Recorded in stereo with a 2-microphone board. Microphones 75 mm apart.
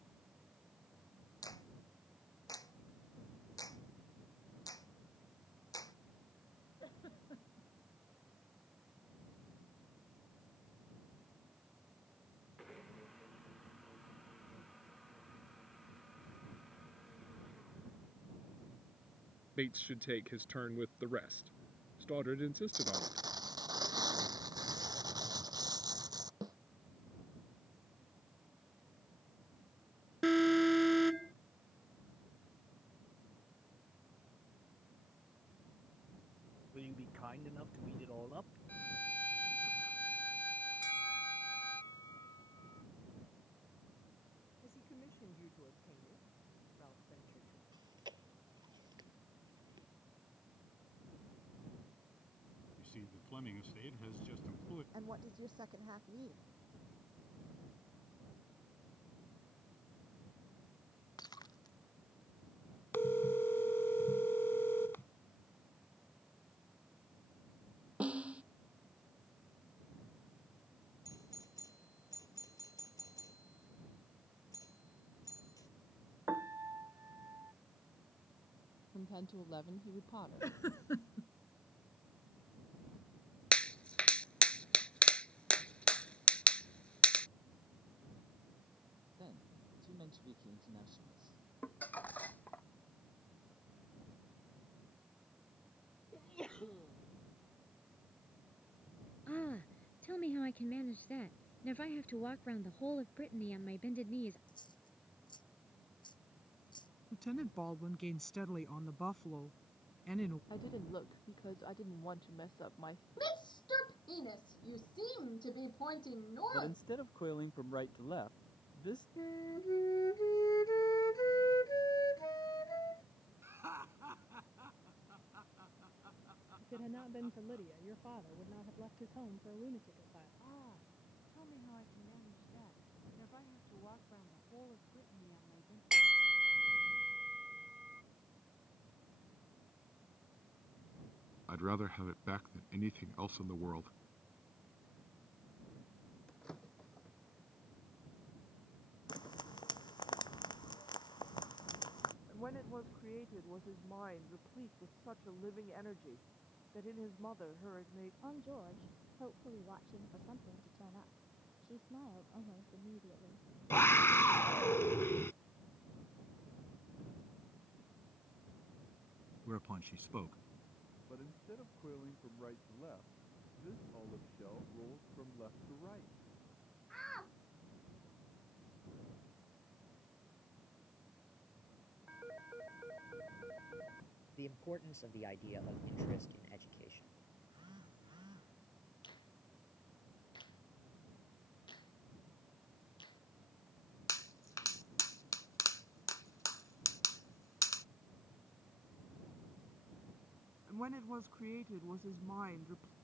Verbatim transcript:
Bates should take his turn with the rest. Stoddard insisted on it. Will you be kind enough to eat it all up? Has he commissioned you to obtain it? Ralph ventured. You see, the Fleming estate has just employed... And what does your second half need? From ten to eleven, he would potter. Then, two men speaking internationals. Ah, tell me how I can manage that. And if I have to walk round the whole of Brittany on my bended knees... Lieutenant Baldwin gained steadily on the Buffalo, and in... I didn't look, because I didn't want to mess up my... Mister Penis, you seem to be pointing north! But instead of coiling from right to left, this... If it had not been for Lydia, your father would not have left his home for a lunatic asylum. Ah, tell me how I can manage that. And if I have to walk around the whole of Brittany on my bended... I'd rather have it back than anything else in the world. And when it was created, was his mind replete with such a living energy that in his mother her innate... On George, hopefully watching for something to turn up, she smiled almost immediately. Whereupon she spoke. But instead of coiling from right to left, this olive shell rolls from left to right. Ah! The importance of the idea of interest in education. And when it was created, was his mind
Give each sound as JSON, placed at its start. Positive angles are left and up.
{"t": 1.4, "sound": "a finger snap", "side_deg": 50}
{"t": 6.8, "sound": "a giggle", "side_deg": 70}
{"t": 12.6, "sound": "a blender", "side_deg": 0}
{"t": 19.6, "sound": "a man speaking", "side_deg": -20}
{"t": 22.7, "sound": "tearing paper", "side_deg": -60}
{"t": 26.4, "sound": "a snare drum", "side_deg": -60}
{"t": 30.2, "sound": "an alarm", "side_deg": 0}
{"t": 36.7, "sound": "a man speaking", "side_deg": -15}
{"t": 38.7, "sound": "a violin", "side_deg": 25}
{"t": 40.8, "sound": "a bell", "side_deg": 55}
{"t": 44.6, "sound": "a woman speaking", "side_deg": 35}
{"t": 47.7, "sound": "chewing", "side_deg": -75}
{"t": 52.8, "sound": "a man speaking", "side_deg": 15}
{"t": 54.9, "sound": "a woman speaking", "side_deg": -75}
{"t": 61.2, "sound": "breaking glass", "side_deg": 60}
{"t": 62.9, "sound": "a phone ringing", "side_deg": 30}
{"t": 68.0, "sound": "a snare drum", "side_deg": -15}
{"t": 71.0, "sound": "a doorbell", "side_deg": 50}
{"t": 76.3, "sound": "a piano", "side_deg": -35}
{"t": 78.9, "sound": "a woman speaking", "side_deg": 60}
{"t": 80.4, "sound": "a giggle", "side_deg": 45}
{"t": 83.5, "sound": "a pop", "side_deg": 15}
{"t": 89.1, "sound": "a man speaking", "side_deg": -80}
{"t": 91.6, "sound": "crumpling", "side_deg": 20}
{"t": 96.1, "sound": "a sneeze", "side_deg": 10}
{"t": 99.3, "sound": "a woman speaking", "side_deg": 20}
{"t": 104.5, "sound": "a dropped coin", "side_deg": 85}
{"t": 107.1, "sound": "a woman speaking", "side_deg": 5}
{"t": 110.5, "sound": "a woman speaking", "side_deg": 70}
{"t": 113.2, "sound": "a shout", "side_deg": 80}
{"t": 116.5, "sound": "a man speaking", "side_deg": 75}
{"t": 119.2, "sound": "a flute", "side_deg": 55}
{"t": 123.4, "sound": "laughter", "side_deg": -35}
{"t": 126.6, "sound": "a woman speaking", "side_deg": -15}
{"t": 130.4, "sound": "a woman speaking", "side_deg": 50}
{"t": 135.9, "sound": "a bell", "side_deg": -10}
{"t": 141.5, "sound": "a man speaking", "side_deg": -25}
{"t": 146.3, "sound": "a drawer", "side_deg": 10}
{"t": 149.1, "sound": "frying", "side_deg": 70}
{"t": 152.3, "sound": "a woman speaking", "side_deg": 10}
{"t": 158.2, "sound": "a woman speaking", "side_deg": -10}
{"t": 163.7, "sound": "a scream", "side_deg": 35}
{"t": 169.5, "sound": "a man speaking", "side_deg": -25}
{"t": 171.1, "sound": "a man speaking", "side_deg": 25}
{"t": 176.9, "sound": "a shout", "side_deg": 5}
{"t": 182.1, "sound": "a phone ringing", "side_deg": -20}
{"t": 184.4, "sound": "a man speaking", "side_deg": 35}
{"t": 187.4, "sound": "a phone buzzing", "side_deg": -80}
{"t": 189.0, "sound": "a finger snap", "side_deg": 85}
{"t": 194.1, "sound": "a pop", "side_deg": 45}
{"t": 200.7, "sound": "a woman speaking", "side_deg": -30}